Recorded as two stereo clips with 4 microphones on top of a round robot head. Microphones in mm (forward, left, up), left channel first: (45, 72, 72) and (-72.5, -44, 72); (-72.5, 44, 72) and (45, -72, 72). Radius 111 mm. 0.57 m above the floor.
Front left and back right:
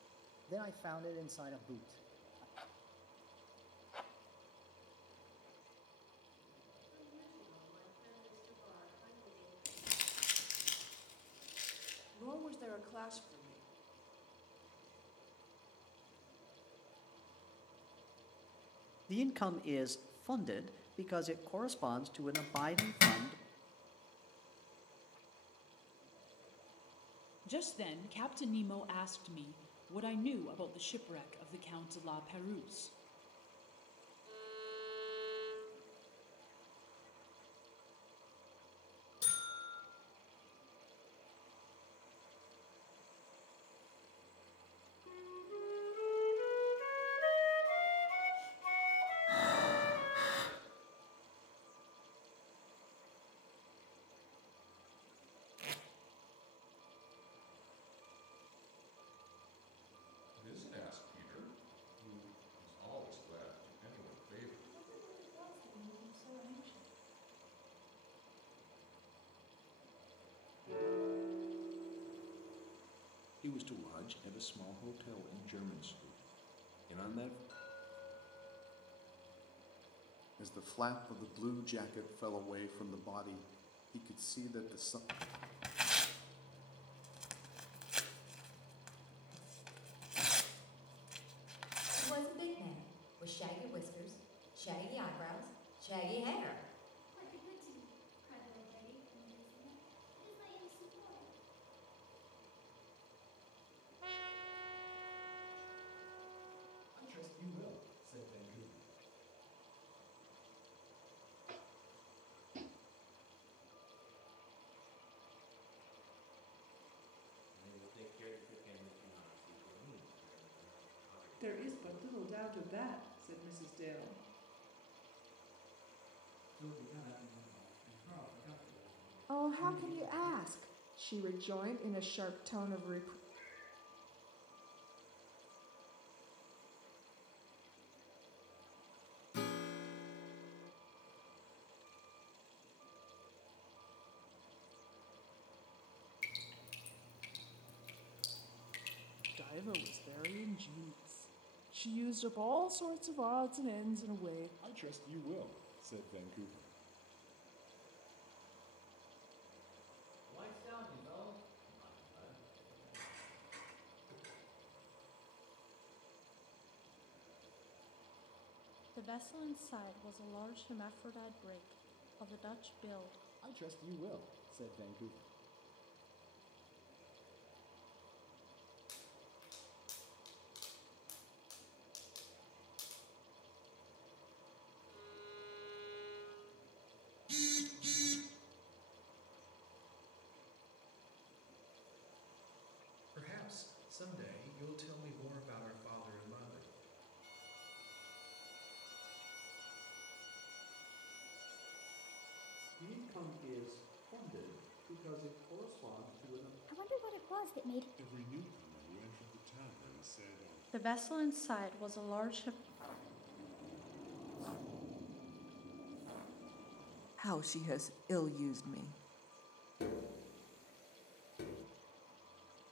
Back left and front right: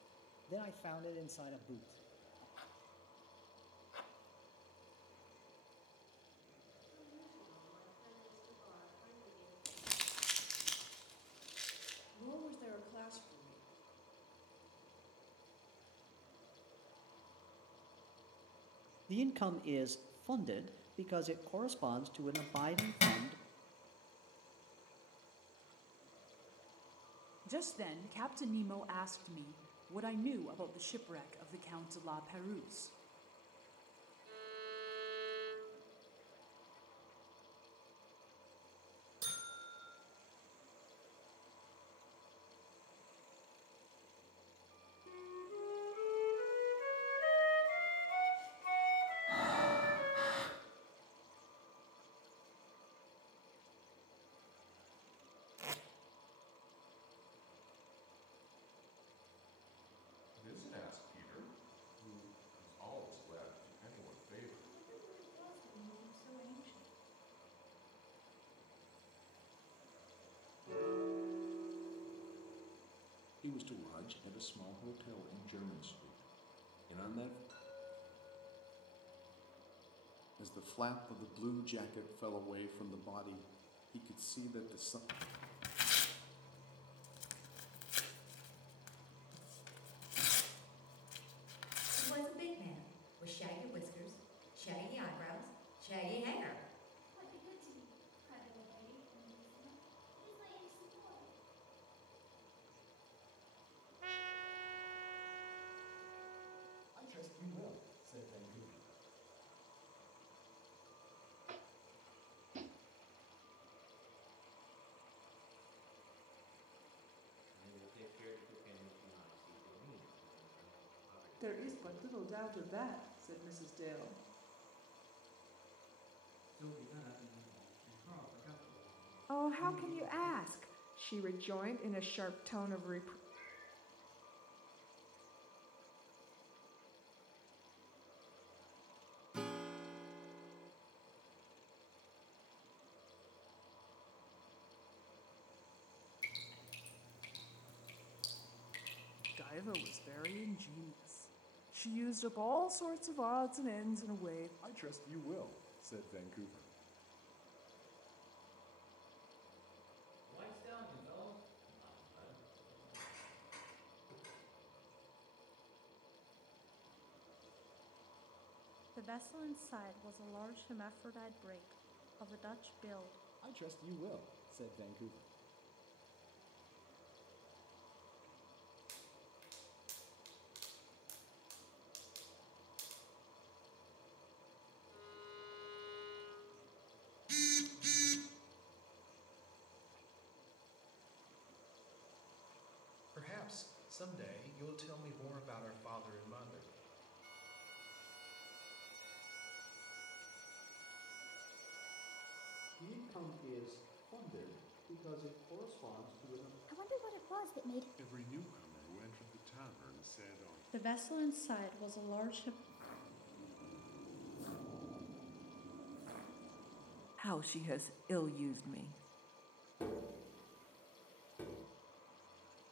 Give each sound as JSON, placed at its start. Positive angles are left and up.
{"t": 0.5, "sound": "a man speaking", "azimuth_deg": 170, "distance_m": 0.8}
{"t": 2.6, "sound": "a zipper", "azimuth_deg": 130, "distance_m": 0.7}
{"t": 6.9, "sound": "a woman speaking", "azimuth_deg": -155, "distance_m": 7.5}
{"t": 9.7, "sound": "crumpling", "azimuth_deg": 50, "distance_m": 1.9}
{"t": 12.1, "sound": "a woman speaking", "azimuth_deg": 130, "distance_m": 2.0}
{"t": 19.1, "sound": "a man speaking", "azimuth_deg": -45, "distance_m": 0.7}
{"t": 22.4, "sound": "a zipper", "azimuth_deg": 80, "distance_m": 1.0}
{"t": 27.4, "sound": "a woman speaking", "azimuth_deg": 20, "distance_m": 1.0}
{"t": 34.3, "sound": "a violin", "azimuth_deg": -75, "distance_m": 0.6}
{"t": 39.2, "sound": "a buzzer", "azimuth_deg": -10, "distance_m": 6.5}
{"t": 45.1, "sound": "a flute", "azimuth_deg": 95, "distance_m": 1.8}
{"t": 49.3, "sound": "breathing", "azimuth_deg": 50, "distance_m": 1.6}
{"t": 55.6, "sound": "tape being pulled", "azimuth_deg": -115, "distance_m": 0.8}
{"t": 60.4, "sound": "a man speaking", "azimuth_deg": -150, "distance_m": 4.0}
{"t": 64.6, "sound": "a woman speaking", "azimuth_deg": 165, "distance_m": 3.0}
{"t": 70.7, "sound": "a piano", "azimuth_deg": -90, "distance_m": 4.5}
{"t": 73.4, "sound": "a man speaking", "azimuth_deg": 90, "distance_m": 1.5}
{"t": 77.5, "sound": "a chime", "azimuth_deg": -5, "distance_m": 6.0}
{"t": 80.4, "sound": "a man speaking", "azimuth_deg": 95, "distance_m": 1.4}
{"t": 85.1, "sound": "tearing paper", "azimuth_deg": 140, "distance_m": 0.9}
{"t": 92.0, "sound": "a woman speaking", "azimuth_deg": 110, "distance_m": 4.0}
{"t": 97.1, "sound": "a woman speaking", "azimuth_deg": 10, "distance_m": 4.5}
{"t": 104.0, "sound": "a trumpet", "azimuth_deg": -80, "distance_m": 0.7}
{"t": 107.0, "sound": "a man speaking", "azimuth_deg": -110, "distance_m": 3.5}
{"t": 111.5, "sound": "tapping", "azimuth_deg": -90, "distance_m": 0.7}
{"t": 117.5, "sound": "a man speaking", "azimuth_deg": -10, "distance_m": 5.5}
{"t": 121.4, "sound": "a woman speaking", "azimuth_deg": -110, "distance_m": 1.6}
{"t": 126.6, "sound": "a man speaking", "azimuth_deg": -110, "distance_m": 7.5}
{"t": 129.3, "sound": "a woman speaking", "azimuth_deg": -150, "distance_m": 0.9}
{"t": 133.3, "sound": "a cat meowing", "azimuth_deg": 15, "distance_m": 5.5}
{"t": 139.3, "sound": "a guitar", "azimuth_deg": 40, "distance_m": 0.5}
{"t": 146.2, "sound": "dripping", "azimuth_deg": 70, "distance_m": 3.5}
{"t": 149.4, "sound": "a woman speaking", "azimuth_deg": -160, "distance_m": 0.6}
{"t": 154.6, "sound": "a man speaking", "azimuth_deg": -155, "distance_m": 1.1}
{"t": 160.2, "sound": "a man speaking", "azimuth_deg": -70, "distance_m": 4.0}
{"t": 162.6, "sound": "dishes clattering", "azimuth_deg": -155, "distance_m": 5.0}
{"t": 169.0, "sound": "a woman speaking", "azimuth_deg": 25, "distance_m": 0.8}
{"t": 173.4, "sound": "a man speaking", "azimuth_deg": -85, "distance_m": 0.8}
{"t": 178.9, "sound": "a pop", "azimuth_deg": -20, "distance_m": 3.0}
{"t": 184.9, "sound": "a violin", "azimuth_deg": -155, "distance_m": 3.5}
{"t": 187.3, "sound": "a phone buzzing", "azimuth_deg": -75, "distance_m": 1.1}
{"t": 193.2, "sound": "a man speaking", "azimuth_deg": -140, "distance_m": 3.0}
{"t": 197.2, "sound": "a violin", "azimuth_deg": -10, "distance_m": 7.0}
{"t": 202.8, "sound": "a man speaking", "azimuth_deg": -165, "distance_m": 2.0}
{"t": 206.7, "sound": "a woman speaking", "azimuth_deg": 85, "distance_m": 0.7}
{"t": 208.0, "sound": "a man speaking", "azimuth_deg": -145, "distance_m": 1.5}
{"t": 210.7, "sound": "a woman speaking", "azimuth_deg": 130, "distance_m": 1.0}
{"t": 212.6, "sound": "footsteps", "azimuth_deg": 110, "distance_m": 3.0}
{"t": 217.2, "sound": "a woman speaking", "azimuth_deg": 80, "distance_m": 0.6}
{"t": 219.8, "sound": "tapping", "azimuth_deg": 55, "distance_m": 1.0}